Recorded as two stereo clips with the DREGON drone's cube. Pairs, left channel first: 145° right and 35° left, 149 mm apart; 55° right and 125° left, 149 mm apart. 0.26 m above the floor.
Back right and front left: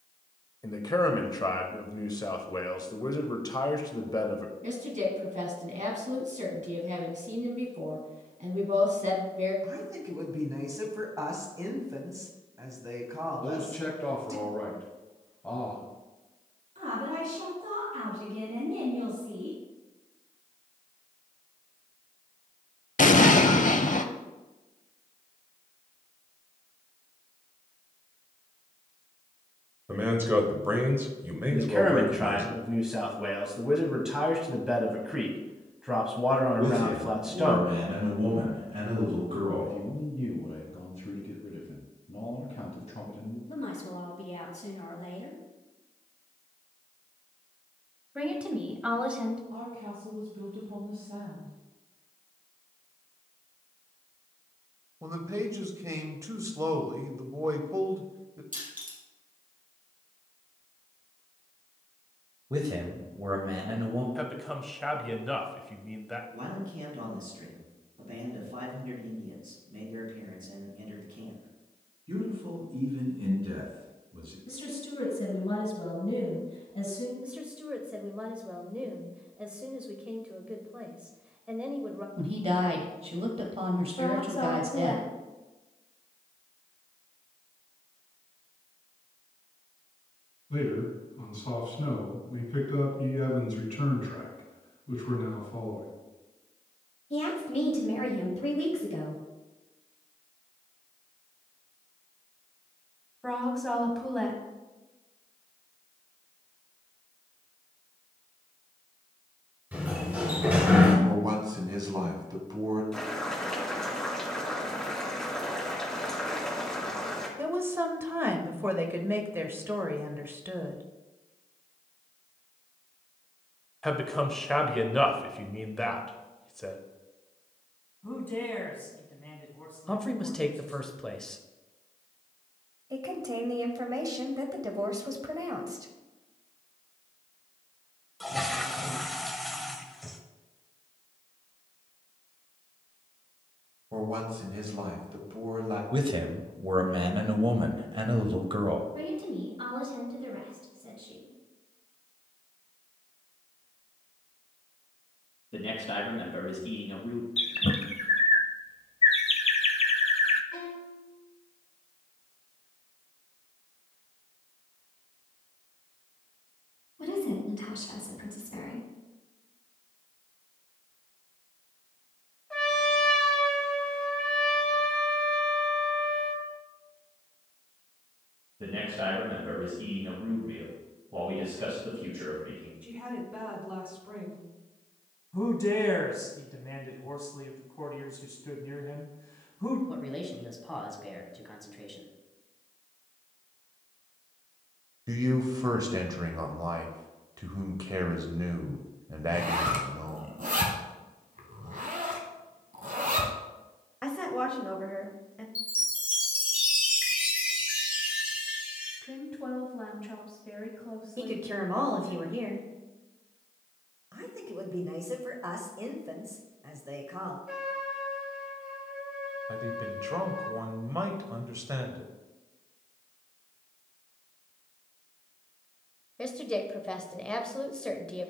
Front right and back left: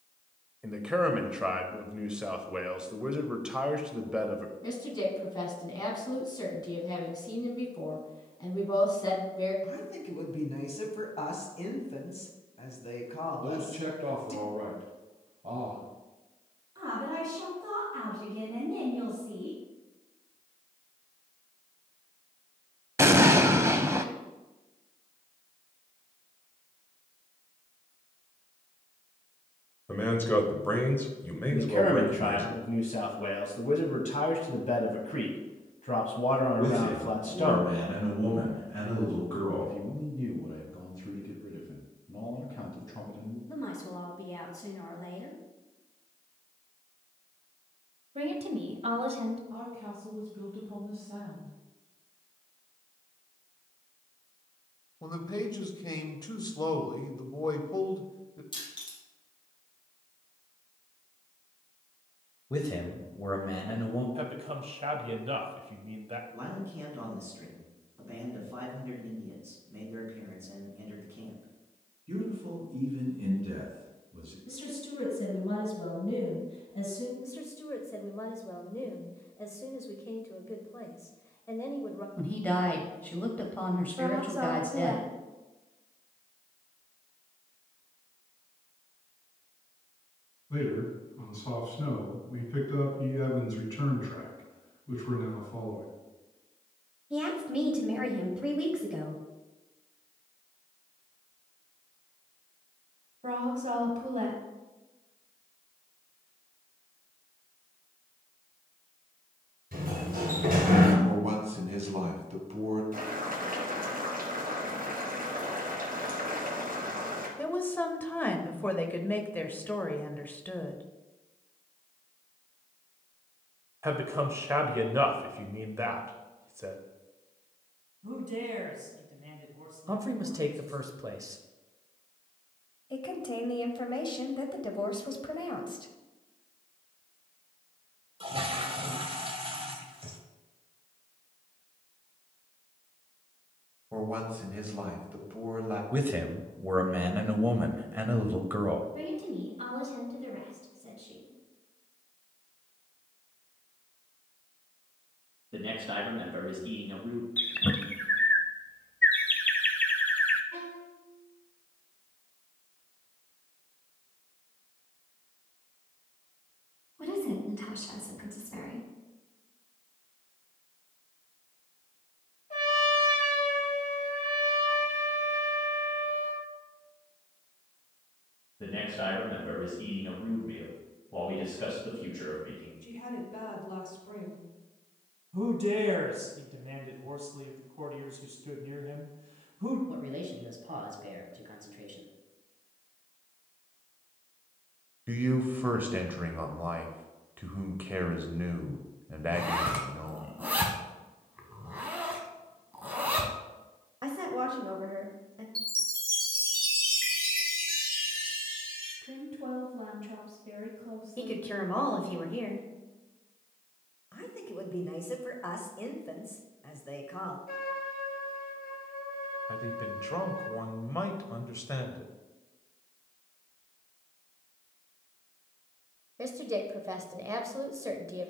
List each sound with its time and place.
0.6 s a man speaking: 160° right, 1.0 m
4.6 s a woman speaking: 5° left, 2.5 m
9.6 s a woman speaking: 30° right, 1.9 m
13.4 s a man speaking: 140° left, 1.6 m
16.8 s a woman speaking: 60° left, 4 m
23.0 s an explosion: 165° right, 0.6 m
29.9 s a man speaking: 10° right, 1.1 m
31.5 s a man speaking: 50° right, 1.6 m
36.6 s a man speaking: 15° left, 4 m
39.6 s a man speaking: 115° right, 2 m
43.5 s a woman speaking: 120° right, 2.5 m
48.1 s a woman speaking: 115° left, 1.4 m
49.5 s a woman speaking: 55° left, 4.5 m
55.0 s a man speaking: 20° right, 1.1 m
58.5 s crushing: 5° left, 3.5 m
62.5 s a man speaking: 10° right, 1.1 m
64.2 s a man speaking: 125° left, 1.2 m
66.3 s a man speaking: 55° left, 3.5 m
72.1 s a man speaking: 80° left, 3.5 m
74.5 s a woman speaking: 100° right, 4 m
77.2 s a woman speaking: 30° right, 0.9 m
82.2 s a woman speaking: 20° left, 1.2 m
84.0 s a woman speaking: 170° right, 1.5 m
90.5 s a man speaking: 115° right, 3.5 m
97.1 s a woman speaking: 155° right, 1.6 m
103.2 s a woman speaking: 125° left, 2 m
109.7 s a sliding door: 110° left, 2.5 m
111.0 s a man speaking: 95° left, 1.9 m
112.9 s boiling: 130° left, 2 m
117.4 s a woman speaking: 5° right, 0.9 m
123.8 s a man speaking: 130° left, 0.9 m
128.0 s a man speaking: 135° left, 2.5 m
129.9 s a man speaking: 135° left, 0.9 m
132.9 s a woman speaking: 20° right, 1.2 m
138.2 s a toilet flushing: 125° left, 0.9 m
143.9 s a man speaking: 55° left, 1.9 m
145.9 s a man speaking: 60° left, 1.0 m
148.9 s a woman speaking: 85° left, 3.5 m
155.5 s a man speaking: 175° left, 3 m
157.4 s a bird: 130° right, 0.7 m
160.5 s a violin: 165° right, 3 m
167.0 s a woman speaking: 125° right, 3 m
172.5 s a trumpet: 60° right, 1.5 m
178.6 s a man speaking: 5° right, 2 m
182.8 s a woman speaking: 45° right, 3 m
185.3 s a man speaking: 150° left, 2 m
189.9 s a man speaking: 125° left, 1.9 m
195.1 s a man speaking: 65° left, 1.0 m
199.3 s a zipper: 45° left, 1.3 m
204.0 s a woman speaking: 135° left, 1.1 m
205.6 s a chime: 115° left, 2.5 m
209.0 s a woman speaking: 135° left, 1.5 m
211.2 s a woman speaking: straight ahead, 1.1 m
214.1 s a woman speaking: 5° right, 1.1 m
217.5 s a trumpet: 50° right, 1.7 m
219.5 s a man speaking: 10° right, 1.1 m
226.2 s a woman speaking: 140° left, 0.9 m